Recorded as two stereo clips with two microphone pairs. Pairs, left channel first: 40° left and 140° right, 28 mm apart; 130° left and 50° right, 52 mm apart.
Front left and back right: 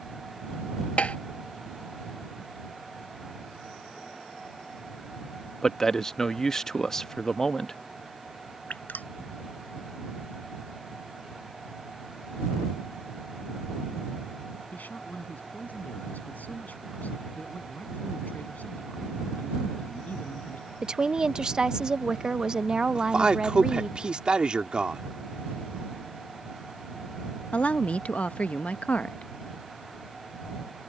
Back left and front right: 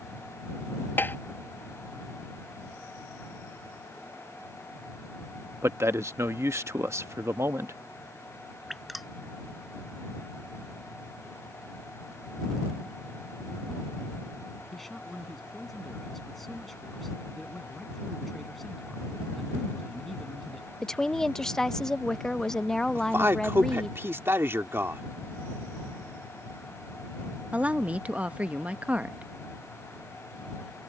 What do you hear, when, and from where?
1.0 s tapping: 80° left
5.6 s a man speaking: 30° right
8.7 s dripping: 40° left
14.7 s a man speaking: 45° left
20.8 s a woman speaking: 160° right
22.9 s a man speaking: 85° right
27.5 s a woman speaking: 10° left